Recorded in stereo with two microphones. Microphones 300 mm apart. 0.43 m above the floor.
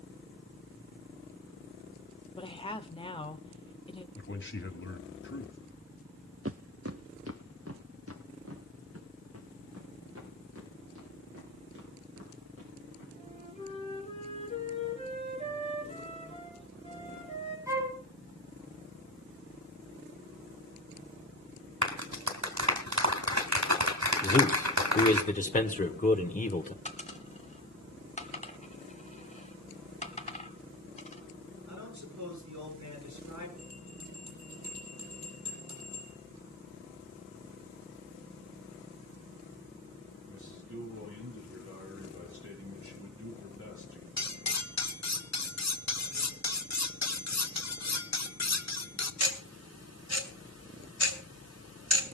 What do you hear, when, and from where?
2.4 s a woman speaking: 15° left (ahead or behind), 1.2 m
4.2 s a man speaking: 40° left (ahead or behind), 2.5 m
6.5 s footsteps: 45° right (ahead or behind), 0.6 m
13.2 s a flute: 20° left (ahead or behind), 4 m
17.7 s a flute: 10° right (ahead or behind), 2.5 m
21.8 s a clap: 65° right (ahead or behind), 2.0 m
24.2 s a man speaking: 25° left (ahead or behind), 1.2 m
26.9 s a dropped coin: 25° left (ahead or behind), 1.4 m
31.7 s a man speaking: 65° right (ahead or behind), 7.5 m
33.6 s a bell: 65° right (ahead or behind), 7.5 m
40.3 s a man speaking: 45° right (ahead or behind), 8.5 m
44.2 s cutlery clinking: 60° left (ahead or behind), 0.9 m
49.2 s ticking: 55° right (ahead or behind), 2.5 m